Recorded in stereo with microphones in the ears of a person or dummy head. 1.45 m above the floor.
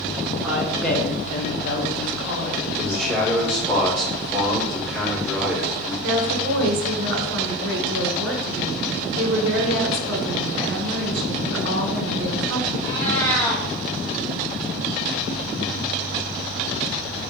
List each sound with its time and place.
0.4 s a woman speaking: 15° right (ahead or behind), 0.8 m; by 3.0 s 80° left, 1.9 m
2.8 s a man speaking: 5° left (ahead or behind), 1.5 m
6.0 s a woman speaking: 70° right (ahead or behind), 1.2 m
12.8 s a cat meowing: 20° left (ahead or behind), 1.1 m